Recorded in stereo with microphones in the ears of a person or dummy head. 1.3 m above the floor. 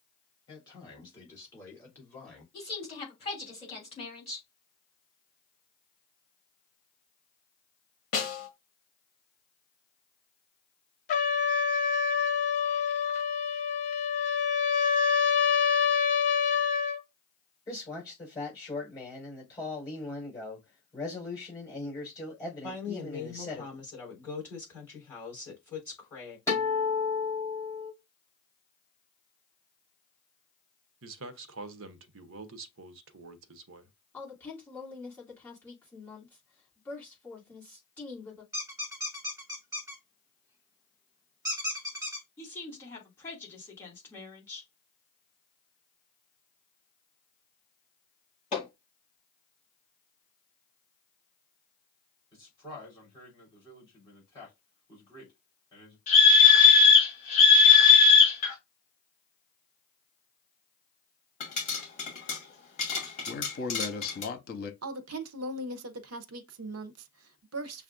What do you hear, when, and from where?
0.5 s a man speaking: 30° left (ahead or behind), 3 m; by 2.4 s 5° left (ahead or behind), 2.5 m
2.5 s a woman speaking: 35° left (ahead or behind), 3.5 m
8.1 s a snare drum: 50° left (ahead or behind), 1.2 m
11.1 s a trumpet: 40° left (ahead or behind), 0.6 m
17.7 s a man speaking: 25° left (ahead or behind), 4 m
22.6 s a woman speaking: 15° left (ahead or behind), 3.5 m
26.5 s a guitar: 20° left (ahead or behind), 3.5 m
31.0 s a man speaking: 70° right (ahead or behind), 0.6 m
34.1 s a woman speaking: 15° left (ahead or behind), 2 m
38.5 s a squeak: 20° right (ahead or behind), 0.8 m
42.4 s a woman speaking: 20° left (ahead or behind), 2 m
48.5 s hammering: 40° left (ahead or behind), 4 m
52.3 s a man speaking: 25° left (ahead or behind), 3 m
56.1 s a scream: 45° left (ahead or behind), 2 m
61.4 s a pop: 40° left (ahead or behind), 1.9 m
63.3 s a man speaking: 50° left (ahead or behind), 0.8 m
64.8 s a woman speaking: 85° right, 0.7 m